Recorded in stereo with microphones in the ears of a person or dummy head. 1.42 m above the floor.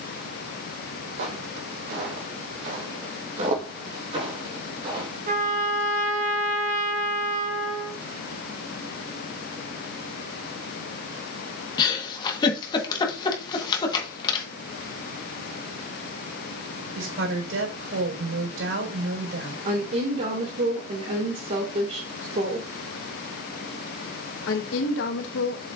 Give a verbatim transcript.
He's got her dead cold, no doubt, no doubt. An indomitable and unselfish soul. An indomitable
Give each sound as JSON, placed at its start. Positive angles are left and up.
{"t": 1.2, "sound": "footsteps", "side_deg": -60, "distance_m": 2.5}
{"t": 5.3, "sound": "a trumpet", "side_deg": -45, "distance_m": 1.6}
{"t": 11.8, "sound": "a giggle", "side_deg": 25, "distance_m": 1.4}
{"t": 16.9, "sound": "a woman speaking", "side_deg": -85, "distance_m": 4.5}
{"t": 19.6, "sound": "a woman speaking", "side_deg": -45, "distance_m": 2.5}
{"t": 24.5, "sound": "a woman speaking", "side_deg": 75, "distance_m": 1.5}